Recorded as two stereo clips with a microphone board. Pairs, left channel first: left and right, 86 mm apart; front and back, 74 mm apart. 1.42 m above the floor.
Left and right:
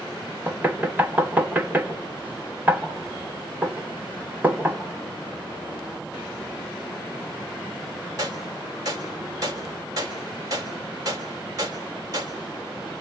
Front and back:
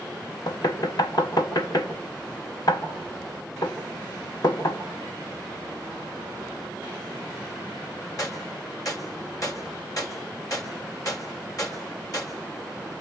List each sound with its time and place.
0.5 s knocking: 20° right, 1.2 m
8.2 s a gunshot: 40° right, 3.5 m